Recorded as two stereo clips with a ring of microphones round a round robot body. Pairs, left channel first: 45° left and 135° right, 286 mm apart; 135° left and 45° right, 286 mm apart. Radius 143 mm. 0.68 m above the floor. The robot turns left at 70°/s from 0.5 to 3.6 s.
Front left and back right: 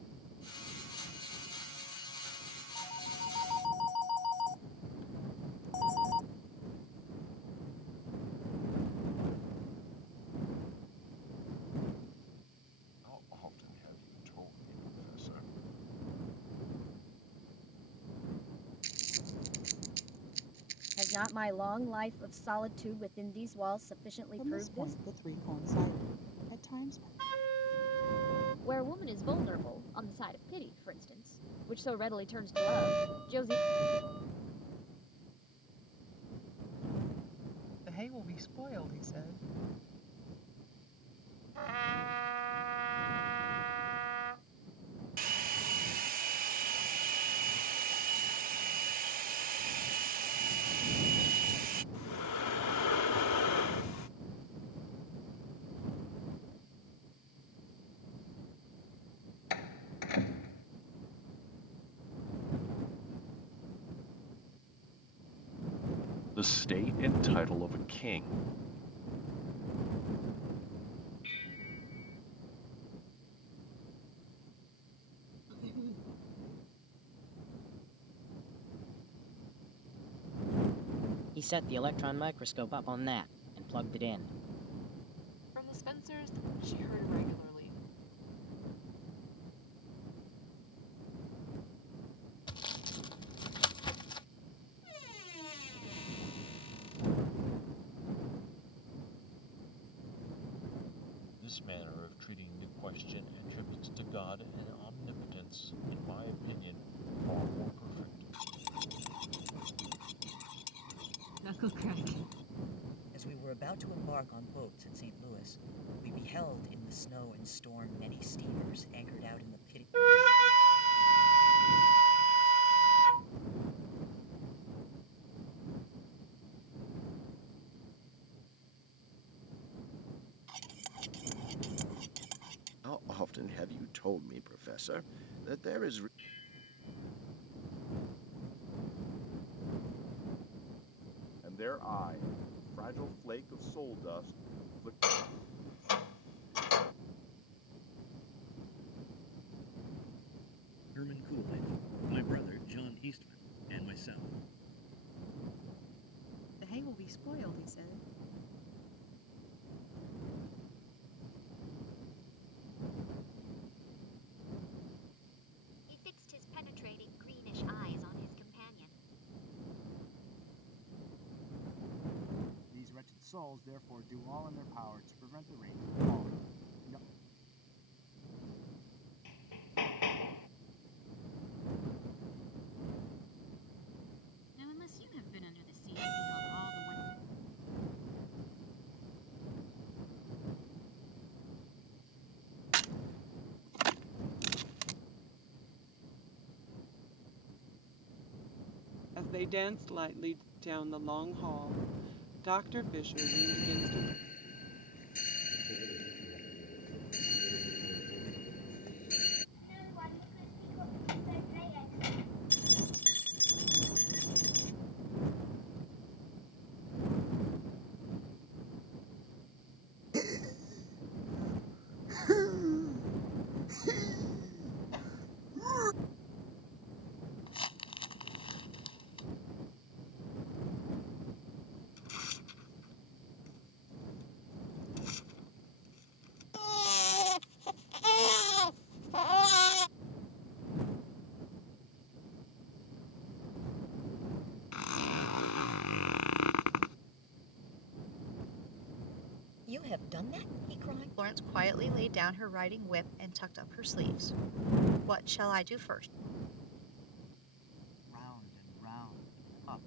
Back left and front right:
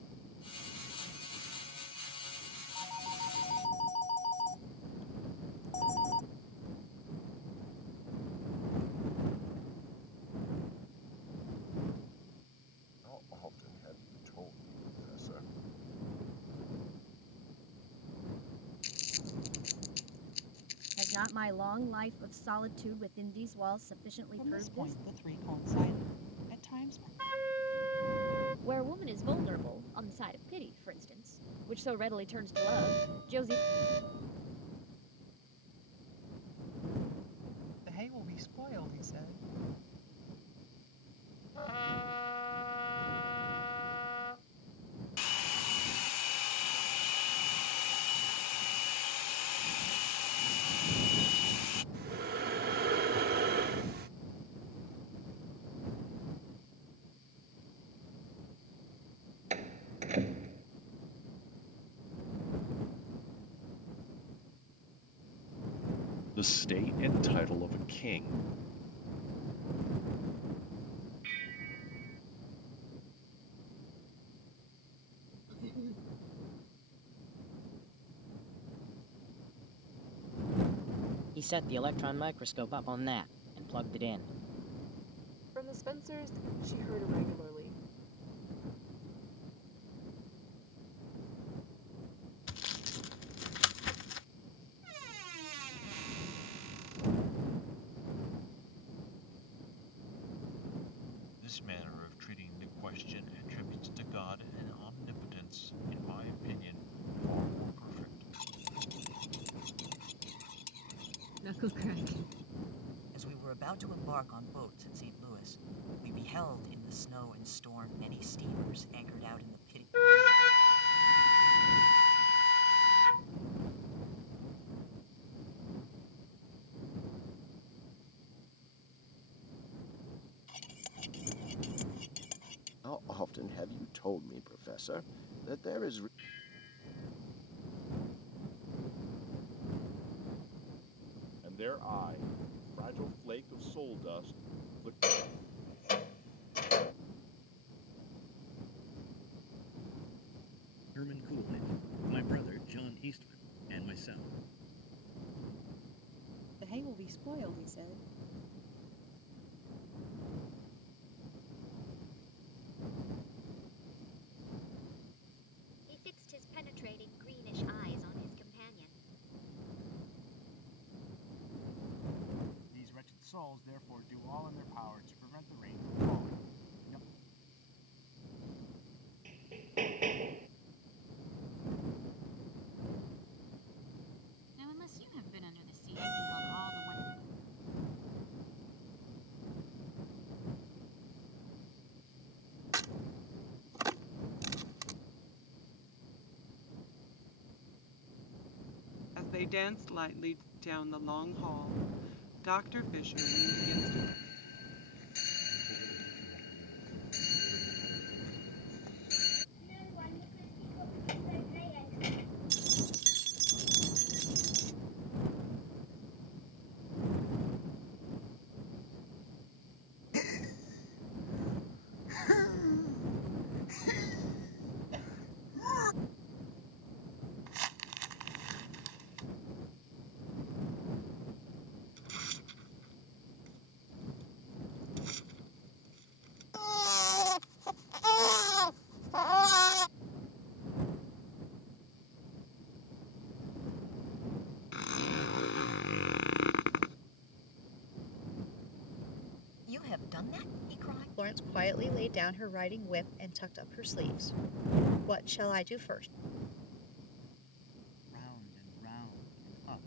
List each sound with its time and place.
2.8 s a phone ringing: 125° left; by 6.2 s 65° left
13.0 s a man speaking: 55° left
18.8 s crumpling: 175° left
21.0 s a woman speaking: 45° right
24.4 s a woman speaking: 125° left
27.2 s a flute: 130° right
28.6 s a woman speaking: 10° right
32.6 s an alarm: 50° right
37.9 s a woman speaking: 40° right
41.5 s a trumpet: 150° right
45.2 s a hair dryer: 165° left
51.9 s breathing: 15° left
59.5 s a door slam: 20° left
66.3 s a man speaking: 125° left
71.2 s a bell: 25° right
75.5 s a giggle: 95° right
81.3 s a man speaking: 90° right
85.5 s a woman speaking: 35° left
92.5 s sawing: 115° left
94.8 s a squeak: 25° right
101.4 s a man speaking: 120° left
108.3 s cutlery clinking: 75° left
111.4 s a crack: 100° right
113.1 s a man speaking: 15° right
119.9 s a flute: 170° left
130.5 s cutlery clinking: 160° right
132.8 s a man speaking: 155° right
136.2 s a bell: 115° left
141.4 s a man speaking: 20° right
145.0 s a rattle: 70° left
150.9 s a man speaking: 90° left
156.6 s a woman speaking: 20° left
165.9 s a woman speaking: 80° left
172.7 s a man speaking: 145° left
179.2 s hammering: 20° left
184.6 s a woman speaking: 5° right
185.9 s a violin: 125° right
192.7 s a crack: 125° right
199.2 s a woman speaking: 155° left
203.2 s a bell: 110° left
209.6 s a child speaking: 70° left
212.5 s keys jangling: 40° right
220.1 s a gasp: 150° left
224.9 s a whoosh: 20° left
227.5 s crumpling: 30° right
232.0 s tearing paper: 5° left
236.5 s a baby crying: 75° left
244.7 s a zipper: 85° left
249.7 s a woman speaking: 160° left
251.2 s a woman speaking: 160° right
258.1 s a man speaking: 75° left